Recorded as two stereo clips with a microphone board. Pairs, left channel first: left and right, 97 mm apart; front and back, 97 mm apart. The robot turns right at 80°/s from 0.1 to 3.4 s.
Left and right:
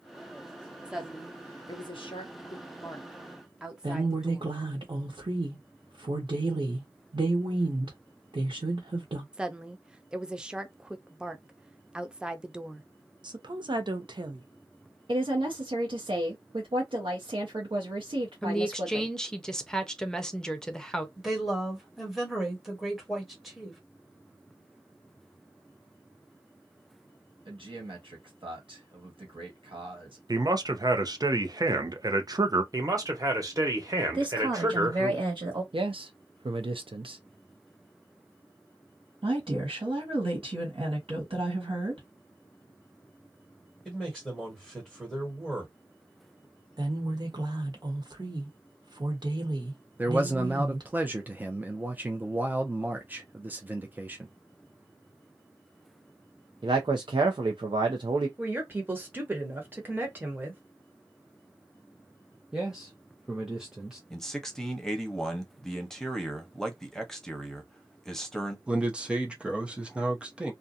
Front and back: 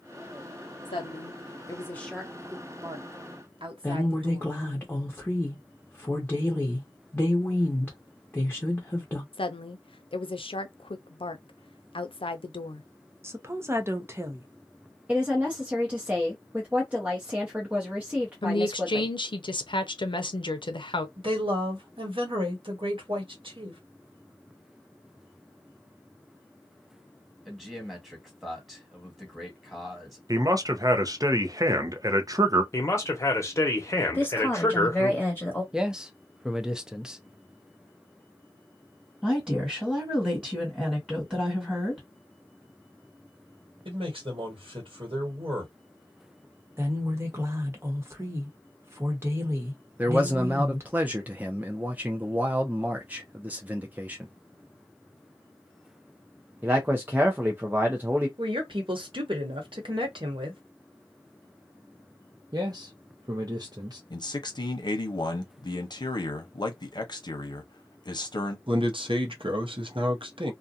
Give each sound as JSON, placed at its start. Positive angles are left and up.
{"t": 0.8, "sound": "a woman speaking", "azimuth_deg": -15, "distance_m": 1.0}
{"t": 3.8, "sound": "a woman speaking", "azimuth_deg": -75, "distance_m": 0.9}
{"t": 9.3, "sound": "a woman speaking", "azimuth_deg": -10, "distance_m": 0.5}
{"t": 13.2, "sound": "a woman speaking", "azimuth_deg": -120, "distance_m": 0.6}
{"t": 15.1, "sound": "a woman speaking", "azimuth_deg": -105, "distance_m": 0.7}
{"t": 18.4, "sound": "a woman speaking", "azimuth_deg": 5, "distance_m": 0.5}
{"t": 21.2, "sound": "a woman speaking", "azimuth_deg": 180, "distance_m": 1.3}
{"t": 27.4, "sound": "a man speaking", "azimuth_deg": -90, "distance_m": 1.5}
{"t": 30.3, "sound": "a man speaking", "azimuth_deg": -130, "distance_m": 0.6}
{"t": 32.7, "sound": "a man speaking", "azimuth_deg": -50, "distance_m": 0.9}
{"t": 34.1, "sound": "a woman speaking", "azimuth_deg": -75, "distance_m": 1.1}
{"t": 35.7, "sound": "a man speaking", "azimuth_deg": -95, "distance_m": 0.6}
{"t": 39.2, "sound": "a woman speaking", "azimuth_deg": -90, "distance_m": 1.5}
{"t": 43.9, "sound": "a man speaking", "azimuth_deg": -175, "distance_m": 1.4}
{"t": 46.8, "sound": "a woman speaking", "azimuth_deg": -120, "distance_m": 1.0}
{"t": 50.0, "sound": "a man speaking", "azimuth_deg": -130, "distance_m": 0.5}
{"t": 56.6, "sound": "a man speaking", "azimuth_deg": -110, "distance_m": 0.5}
{"t": 58.4, "sound": "a woman speaking", "azimuth_deg": -155, "distance_m": 1.1}
{"t": 62.5, "sound": "a man speaking", "azimuth_deg": -170, "distance_m": 0.7}
{"t": 64.1, "sound": "a man speaking", "azimuth_deg": 5, "distance_m": 0.8}
{"t": 68.7, "sound": "a man speaking", "azimuth_deg": -165, "distance_m": 0.7}